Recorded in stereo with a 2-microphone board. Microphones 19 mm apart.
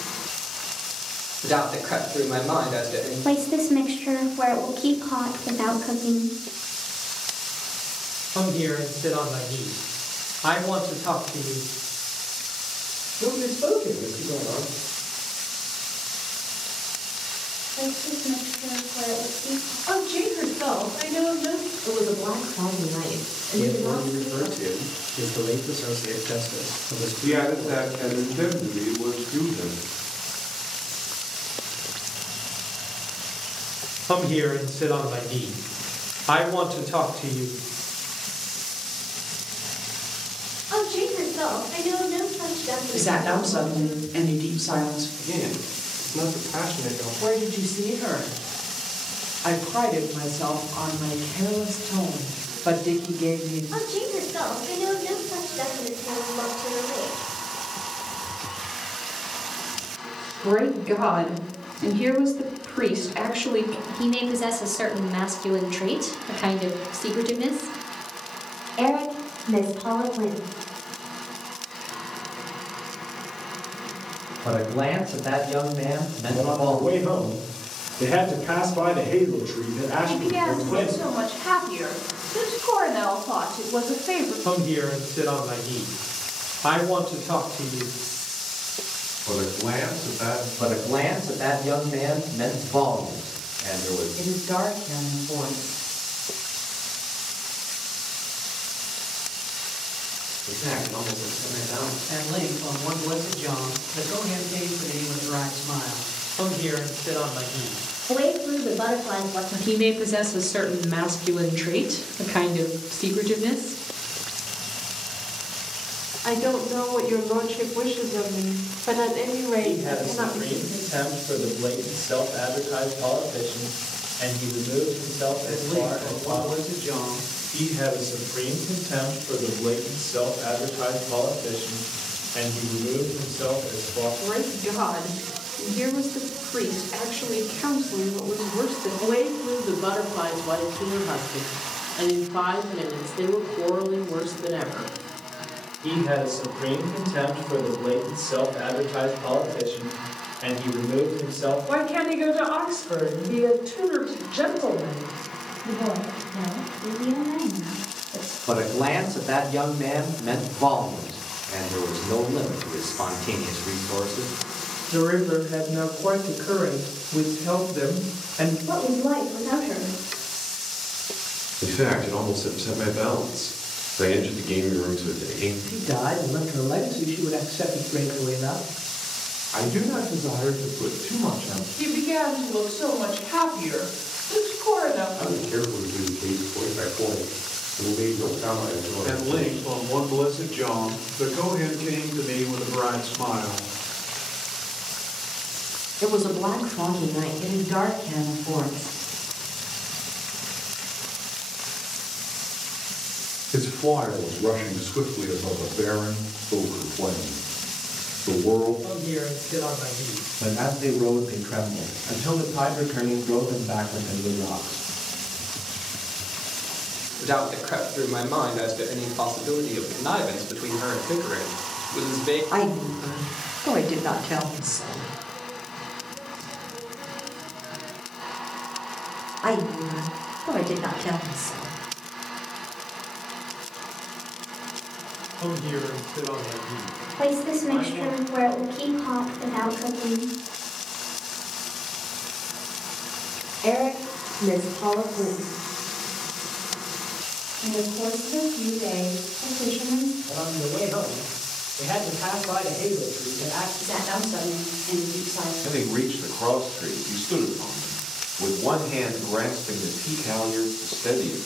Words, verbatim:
without the cut through my mind as to... Place this mixture where it will keep hot without cooking. Come here and sit on my knee. I want to talk to you. Who is spoken? What's going on? Place this mixture where it will keep hot. Oh, Jane herself. I know of this. It was a black foggy night. The one you refer to is the late Associate Justice of the Supreme Court. Yeah, that evidently was Susan. Come here and sit on my knee. I want to talk to you. Oh, Jane herself. I know no such justice. He sat down suddenly, and a deep silence began. It's not the passionate note. Where did you see her? I prided myself on my careless tone, but Dickie gave me... Oh, Jane herself. I know no such definite things left to relate. Great God. And here was the priest actually... He may possess a certain masculine trait, a kind of secretiveness. Eric, Miss Paula Quinn. But a glance at that young man meant on the way home. They had to pass by the hazel tree that Ashby began to get so much happier since Coronel thought it was a favorite. Come here and sit on my knee. I want to talk to you. But a glance at that but a glance at that young man meant volumes, and there was... It is dark here in his voice. His neck almost upside down. At length, on one blessed John, the Cohan came for me with a dry smile. Come here and sit on my knee. Away flew the butterflies left. He may possess a certain masculine trait, a kind of secretiveness. I don't know what your lordship wishes of me, but at any rate, he had a supreme contempt for the blatant, self-advertised politician, and he removed himself as far as possible to John. He had a supreme contempt for the blatant, self-advertised politician, and he removed himself as far. Great God! And here was the priest actually counseling what was worse than... Away flew the butterfly's wife to her husband, and in five minutes they were quarreling worse than ever. He had a supreme contempt for the blatant, self-advertised politician, and he removed himself... Why can't he go to Oxford and be a tutored gentleman? The boy, no, he's a young man now. But a glance at that young man meant volumes, and there was no limit to his spontaneous resources. The river had now quite a current which helped them, and... What was life without her? In fact, it almost upset my balance. I entered the gaming rooms with Dickie. If he died and left her a legacy, she would accept it gratefully enough. I do not desire to put too much on. He began to look so much happier. It's Coronel. I was careful to do the case point by point. And made no comment until At length, on one blessed John, the Cohen came to me with a bright smile. It was a black, foggy night. It is dark here in the forest. Its fly was rushing swiftly above a barren, ochre plain. The world... Come here and sit on my knee. And as they rode, they trembled, until the tide returning drove them backward into the rocks. Doubt that crept through my mind as to any possibility of connivance between her and Pickering. It was as vague... I knew her, though I did not tell him so. I knew her, though I did not tell him so. Come here and sit on my knee. Place this mixture where it will keep hot without cooking. Eric, Miss Paula Quinn. In the course of a few days, the fishermen... But on the way home, they had to pass by the hazel tree that Ashby sat down suddenly in deep silence. Having reached the cross tree, he stood upon it, with one hand grasping the peak halyard to steady it.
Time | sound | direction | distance
1.4 | a man speaking | 50° right (ahead or behind) | 1.1 m
3.2 | a woman speaking | 20° right (ahead or behind) | 0.7 m
8.3 | a woman speaking | 25° left (ahead or behind) | 0.9 m
13.2 | a man speaking | 50° right (ahead or behind) | 2 m
17.8 | a woman speaking | 65° right (ahead or behind) | 2 m
19.9 | a woman speaking | 65° right (ahead or behind) | 2.5 m
21.8 | a woman speaking | 40° right (ahead or behind) | 1.7 m
23.6 | a man speaking | 30° left (ahead or behind) | 0.7 m
27.2 | a man speaking | 40° right (ahead or behind) | 0.8 m
34.1 | a woman speaking | 25° left (ahead or behind) | 0.9 m
40.7 | a woman speaking | 55° right (ahead or behind) | 2 m
42.9 | a woman speaking | centre (ahead or behind) | 1.0 m
45.2 | a man speaking | 15° left (ahead or behind) | 1.3 m
47.2 | a woman speaking | 5° right (ahead or behind) | 1.0 m
53.7 | a woman speaking | 20° right (ahead or behind) | 1.2 m
60.4 | a woman speaking | 40° right (ahead or behind) | 1.7 m
63.9 | a woman speaking | 10° right (ahead or behind) | 0.7 m
68.8 | a woman speaking | 65° right (ahead or behind) | 3 m
74.4 | a man speaking | 70° right (ahead or behind) | 2.5 m
76.3 | a man speaking | 5° left (ahead or behind) | 1.4 m
80.0 | a woman speaking | 15° left (ahead or behind) | 0.8 m
84.5 | a woman speaking | 30° right (ahead or behind) | 0.9 m
89.3 | a man speaking | 55° left (ahead or behind) | 1.7 m
90.6 | a man speaking | 60° right (ahead or behind) | 2.5 m
94.2 | a woman speaking | 5° right (ahead or behind) | 1.2 m
100.5 | a man speaking | 55° right (ahead or behind) | 2 m
102.1 | a man speaking | 40° right (ahead or behind) | 2 m
106.4 | a woman speaking | 5° left (ahead or behind) | 0.7 m
108.1 | a woman speaking | 20° right (ahead or behind) | 0.8 m
109.5 | a woman speaking | 20° right (ahead or behind) | 0.6 m
116.2 | a woman speaking | 45° left (ahead or behind) | 0.9 m
119.6 | a man speaking | 70° right (ahead or behind) | 2.5 m
125.4 | a man speaking | 60° right (ahead or behind) | 1.5 m
127.5 | a man speaking | 40° right (ahead or behind) | 1.4 m
134.2 | a woman speaking | 35° left (ahead or behind) | 1.2 m
139.0 | a woman speaking | centre (ahead or behind) | 0.7 m
145.8 | a man speaking | 60° right (ahead or behind) | 2 m
151.7 | a woman speaking | 55° right (ahead or behind) | 1.9 m
155.6 | a woman speaking | 65° right (ahead or behind) | 2.5 m
158.5 | a man speaking | 5° left (ahead or behind) | 0.9 m
164.9 | a woman speaking | 40° right (ahead or behind) | 1.8 m
168.7 | a woman speaking | 45° right (ahead or behind) | 2 m
171.6 | a man speaking | centre (ahead or behind) | 1.2 m
175.6 | a man speaking | 15° left (ahead or behind) | 0.7 m
179.5 | a man speaking | 5° left (ahead or behind) | 0.9 m
181.8 | a woman speaking | 65° left (ahead or behind) | 1.6 m
185.2 | a man speaking | 30° right (ahead or behind) | 1.0 m
189.0 | a man speaking | 20° left (ahead or behind) | 1.3 m
196.0 | a woman speaking | 10° left (ahead or behind) | 0.9 m
197.4 | a woman speaking | 35° left (ahead or behind) | 1.8 m
203.5 | a man speaking | 30° left (ahead or behind) | 1.0 m
208.8 | a woman speaking | 30° left (ahead or behind) | 1.0 m
210.4 | a man speaking | centre (ahead or behind) | 1.4 m
217.2 | a man speaking | 30° right (ahead or behind) | 0.9 m
222.5 | a woman speaking | 30° right (ahead or behind) | 0.8 m
229.4 | a woman speaking | 15° right (ahead or behind) | 0.8 m
235.4 | a woman speaking | 65° right (ahead or behind) | 2.5 m
237.2 | a woman speaking | 35° right (ahead or behind) | 1.9 m
243.6 | a woman speaking | 15° right (ahead or behind) | 1.2 m
247.6 | a woman speaking | 45° left (ahead or behind) | 1.5 m
250.2 | a man speaking | 60° right (ahead or behind) | 2.5 m
253.8 | a woman speaking | 35° right (ahead or behind) | 1.6 m
255.6 | a man speaking | 65° right (ahead or behind) | 2.5 m